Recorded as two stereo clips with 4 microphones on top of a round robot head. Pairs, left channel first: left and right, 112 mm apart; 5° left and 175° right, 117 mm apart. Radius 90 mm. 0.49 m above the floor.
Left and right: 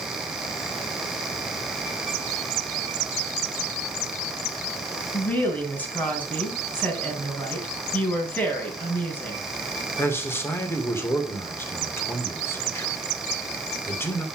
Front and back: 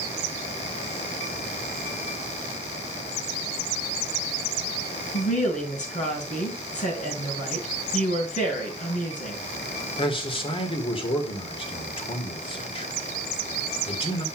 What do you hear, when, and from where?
5.1 s a woman speaking: 15° left, 3.5 m
10.0 s a man speaking: 25° left, 2 m